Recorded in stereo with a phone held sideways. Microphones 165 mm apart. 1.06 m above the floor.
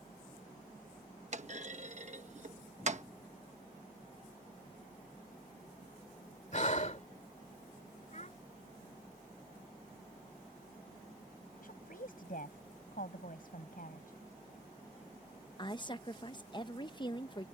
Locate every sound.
1.3 s a clunk: 50° right (ahead or behind)
6.5 s breathing: 50° left (ahead or behind)
8.1 s a child speaking: 45° left (ahead or behind)
11.6 s a woman speaking: 65° left (ahead or behind)
15.6 s a woman speaking: 30° left (ahead or behind)